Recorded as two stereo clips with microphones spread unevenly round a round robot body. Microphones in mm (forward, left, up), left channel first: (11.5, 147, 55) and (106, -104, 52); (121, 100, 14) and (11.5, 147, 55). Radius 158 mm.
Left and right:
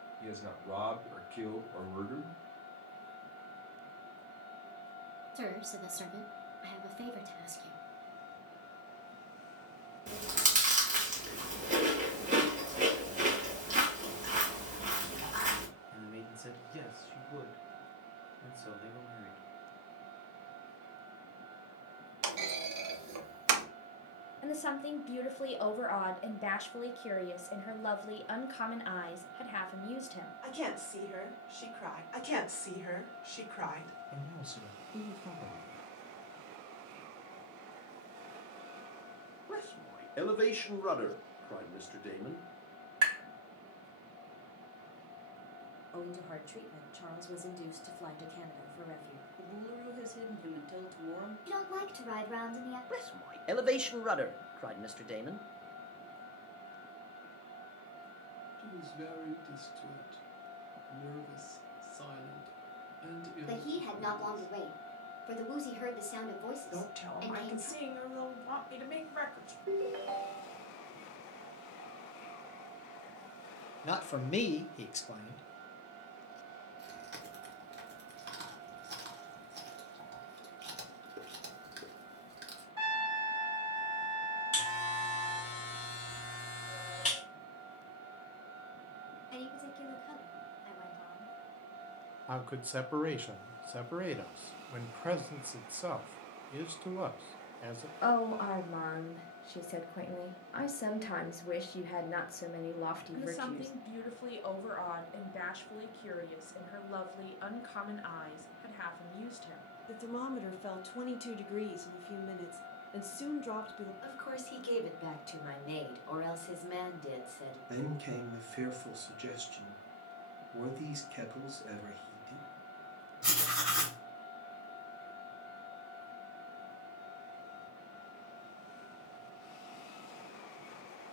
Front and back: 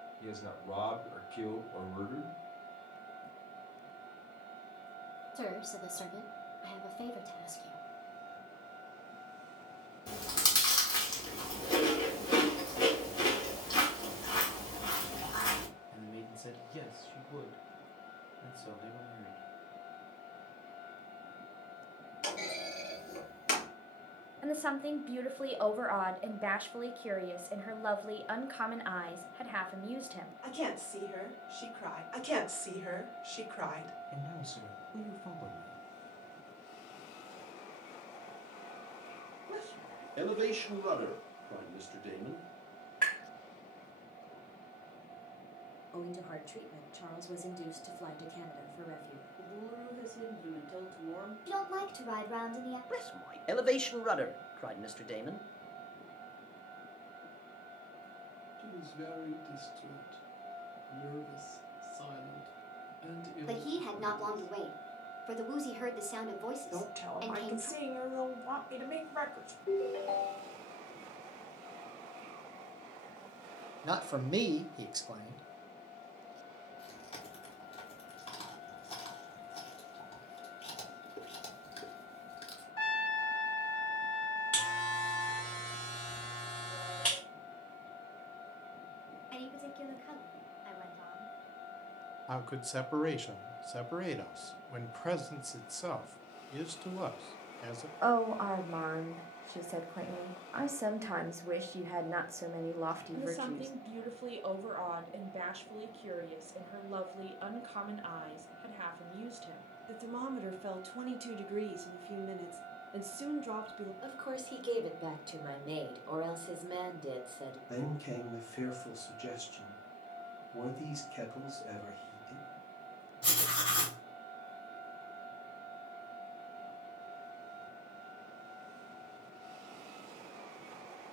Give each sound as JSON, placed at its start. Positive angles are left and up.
{"t": 0.2, "sound": "a man speaking", "azimuth_deg": 10, "distance_m": 1.1}
{"t": 5.3, "sound": "a woman speaking", "azimuth_deg": -30, "distance_m": 1.1}
{"t": 10.1, "sound": "chewing", "azimuth_deg": -15, "distance_m": 1.3}
{"t": 15.9, "sound": "a man speaking", "azimuth_deg": 15, "distance_m": 2.0}
{"t": 22.2, "sound": "a clunk", "azimuth_deg": -60, "distance_m": 0.8}
{"t": 24.4, "sound": "a woman speaking", "azimuth_deg": 60, "distance_m": 0.9}
{"t": 30.4, "sound": "a woman speaking", "azimuth_deg": 20, "distance_m": 2.5}
{"t": 32.1, "sound": "a woman speaking", "azimuth_deg": 55, "distance_m": 2.5}
{"t": 34.1, "sound": "a man speaking", "azimuth_deg": 15, "distance_m": 0.8}
{"t": 39.5, "sound": "a man speaking", "azimuth_deg": -170, "distance_m": 0.8}
{"t": 43.0, "sound": "tapping", "azimuth_deg": -85, "distance_m": 1.4}
{"t": 45.9, "sound": "a woman speaking", "azimuth_deg": 30, "distance_m": 1.2}
{"t": 49.4, "sound": "a woman speaking", "azimuth_deg": -105, "distance_m": 0.8}
{"t": 51.5, "sound": "a woman speaking", "azimuth_deg": 15, "distance_m": 2.5}
{"t": 52.9, "sound": "a man speaking", "azimuth_deg": 15, "distance_m": 0.6}
{"t": 58.6, "sound": "a woman speaking", "azimuth_deg": 25, "distance_m": 1.5}
{"t": 63.5, "sound": "a woman speaking", "azimuth_deg": 60, "distance_m": 1.7}
{"t": 66.7, "sound": "a woman speaking", "azimuth_deg": 75, "distance_m": 1.5}
{"t": 69.7, "sound": "a ringtone", "azimuth_deg": -35, "distance_m": 1.0}
{"t": 73.8, "sound": "a man speaking", "azimuth_deg": 95, "distance_m": 0.6}
{"t": 76.8, "sound": "chewing", "azimuth_deg": -20, "distance_m": 1.1}
{"t": 82.8, "sound": "a trumpet", "azimuth_deg": 0, "distance_m": 1.6}
{"t": 84.5, "sound": "a buzzer", "azimuth_deg": 50, "distance_m": 3.0}
{"t": 89.3, "sound": "a woman speaking", "azimuth_deg": 40, "distance_m": 1.3}
{"t": 92.3, "sound": "a man speaking", "azimuth_deg": 5, "distance_m": 0.5}
{"t": 98.0, "sound": "a woman speaking", "azimuth_deg": 75, "distance_m": 1.0}
{"t": 103.1, "sound": "a woman speaking", "azimuth_deg": 120, "distance_m": 0.8}
{"t": 109.9, "sound": "a woman speaking", "azimuth_deg": 155, "distance_m": 0.6}
{"t": 114.0, "sound": "a woman speaking", "azimuth_deg": 95, "distance_m": 1.2}
{"t": 117.7, "sound": "a man speaking", "azimuth_deg": -40, "distance_m": 1.0}
{"t": 123.2, "sound": "writing", "azimuth_deg": 20, "distance_m": 2.5}